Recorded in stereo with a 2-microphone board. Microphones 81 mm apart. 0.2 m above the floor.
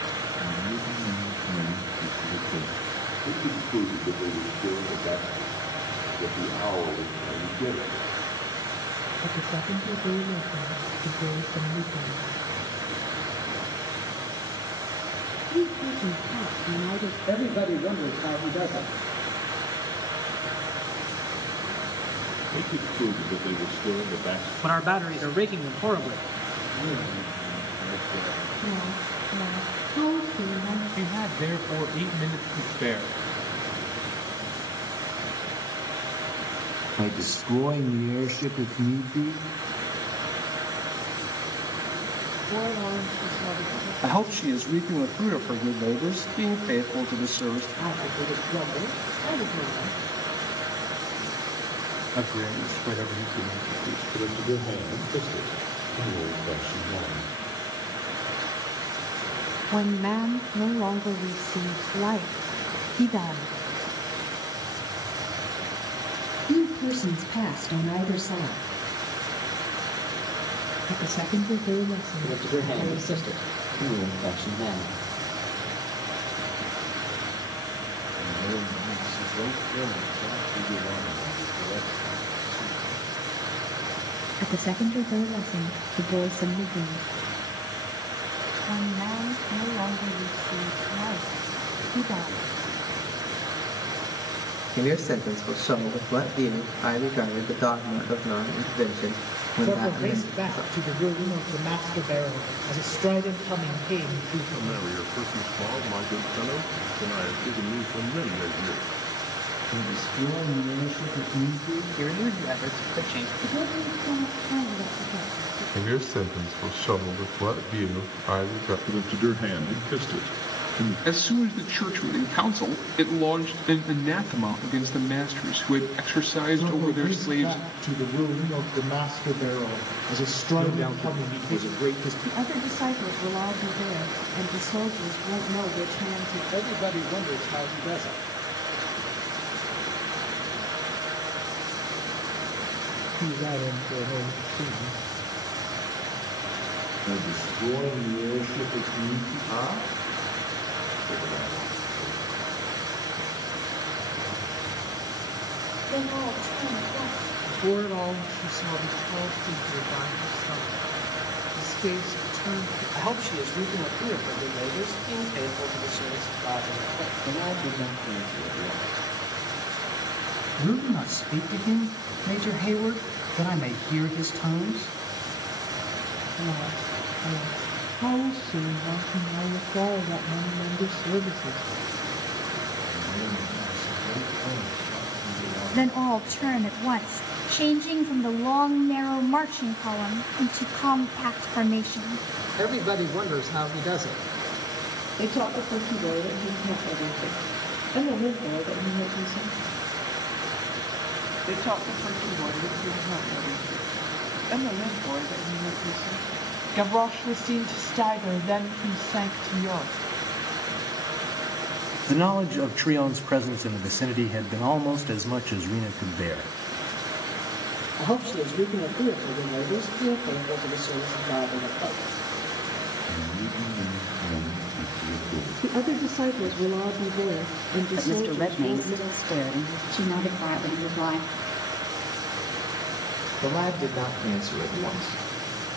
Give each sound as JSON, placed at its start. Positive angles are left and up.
{"t": 0.4, "sound": "a man speaking", "side_deg": 10, "distance_m": 5.0}
{"t": 3.2, "sound": "a man speaking", "side_deg": 75, "distance_m": 6.5}
{"t": 9.2, "sound": "a woman speaking", "side_deg": 25, "distance_m": 4.5}
{"t": 15.5, "sound": "a woman speaking", "side_deg": 35, "distance_m": 2.0}
{"t": 17.3, "sound": "a woman speaking", "side_deg": 65, "distance_m": 3.5}
{"t": 22.5, "sound": "a man speaking", "side_deg": 55, "distance_m": 5.5}
{"t": 24.6, "sound": "a man speaking", "side_deg": -10, "distance_m": 2.0}
{"t": 26.7, "sound": "a man speaking", "side_deg": 60, "distance_m": 8.0}
{"t": 28.6, "sound": "a woman speaking", "side_deg": 70, "distance_m": 6.0}
{"t": 31.0, "sound": "a man speaking", "side_deg": 10, "distance_m": 1.5}
{"t": 37.0, "sound": "a man speaking", "side_deg": -40, "distance_m": 1.5}
{"t": 42.4, "sound": "a woman speaking", "side_deg": 20, "distance_m": 5.5}
{"t": 44.0, "sound": "a man speaking", "side_deg": -20, "distance_m": 1.1}
{"t": 47.8, "sound": "a woman speaking", "side_deg": 55, "distance_m": 5.5}
{"t": 52.1, "sound": "a man speaking", "side_deg": -25, "distance_m": 1.1}
{"t": 54.1, "sound": "a man speaking", "side_deg": 75, "distance_m": 5.0}
{"t": 59.7, "sound": "a woman speaking", "side_deg": 5, "distance_m": 1.0}
{"t": 66.5, "sound": "a woman speaking", "side_deg": 55, "distance_m": 3.0}
{"t": 70.9, "sound": "a woman speaking", "side_deg": 55, "distance_m": 2.5}
{"t": 72.2, "sound": "a man speaking", "side_deg": 55, "distance_m": 7.0}
{"t": 78.2, "sound": "a man speaking", "side_deg": 75, "distance_m": 6.5}
{"t": 84.4, "sound": "a woman speaking", "side_deg": 15, "distance_m": 2.5}
{"t": 88.7, "sound": "a woman speaking", "side_deg": -20, "distance_m": 1.3}
{"t": 94.8, "sound": "a man speaking", "side_deg": 40, "distance_m": 2.5}
{"t": 99.6, "sound": "a man speaking", "side_deg": 0, "distance_m": 5.0}
{"t": 104.5, "sound": "a man speaking", "side_deg": 0, "distance_m": 1.8}
{"t": 109.7, "sound": "a man speaking", "side_deg": 60, "distance_m": 4.5}
{"t": 112.0, "sound": "a man speaking", "side_deg": 15, "distance_m": 1.5}
{"t": 113.4, "sound": "a woman speaking", "side_deg": 60, "distance_m": 6.5}
{"t": 115.8, "sound": "a man speaking", "side_deg": -10, "distance_m": 1.2}
{"t": 118.9, "sound": "a man speaking", "side_deg": -10, "distance_m": 2.5}
{"t": 121.0, "sound": "a man speaking", "side_deg": 15, "distance_m": 1.5}
{"t": 126.6, "sound": "a man speaking", "side_deg": 55, "distance_m": 4.0}
{"t": 130.6, "sound": "a man speaking", "side_deg": 50, "distance_m": 2.5}
{"t": 132.2, "sound": "a woman speaking", "side_deg": -30, "distance_m": 1.8}
{"t": 136.5, "sound": "a woman speaking", "side_deg": 50, "distance_m": 3.5}
{"t": 143.2, "sound": "a man speaking", "side_deg": 10, "distance_m": 4.5}
{"t": 147.1, "sound": "a man speaking", "side_deg": 30, "distance_m": 9.5}
{"t": 149.5, "sound": "a man speaking", "side_deg": 65, "distance_m": 7.5}
{"t": 155.9, "sound": "a woman speaking", "side_deg": 70, "distance_m": 6.0}
{"t": 157.5, "sound": "a woman speaking", "side_deg": 45, "distance_m": 1.7}
{"t": 162.9, "sound": "a man speaking", "side_deg": -10, "distance_m": 1.3}
{"t": 167.2, "sound": "a man speaking", "side_deg": 70, "distance_m": 3.0}
{"t": 170.6, "sound": "a man speaking", "side_deg": 25, "distance_m": 1.9}
{"t": 176.4, "sound": "a woman speaking", "side_deg": 55, "distance_m": 3.5}
{"t": 182.9, "sound": "a man speaking", "side_deg": 70, "distance_m": 6.5}
{"t": 185.7, "sound": "a woman speaking", "side_deg": 25, "distance_m": 1.0}
{"t": 192.6, "sound": "a woman speaking", "side_deg": -55, "distance_m": 1.6}
{"t": 195.2, "sound": "a woman speaking", "side_deg": 70, "distance_m": 5.0}
{"t": 201.5, "sound": "a woman speaking", "side_deg": -20, "distance_m": 1.2}
{"t": 206.8, "sound": "a woman speaking", "side_deg": -5, "distance_m": 1.4}
{"t": 212.1, "sound": "a man speaking", "side_deg": -25, "distance_m": 1.1}
{"t": 218.0, "sound": "a man speaking", "side_deg": 65, "distance_m": 5.0}
{"t": 223.1, "sound": "a man speaking", "side_deg": 80, "distance_m": 6.5}
{"t": 225.6, "sound": "a woman speaking", "side_deg": -30, "distance_m": 2.0}
{"t": 228.0, "sound": "a woman speaking", "side_deg": 20, "distance_m": 1.1}
{"t": 229.9, "sound": "a woman speaking", "side_deg": 60, "distance_m": 2.5}
{"t": 233.4, "sound": "a man speaking", "side_deg": 50, "distance_m": 6.0}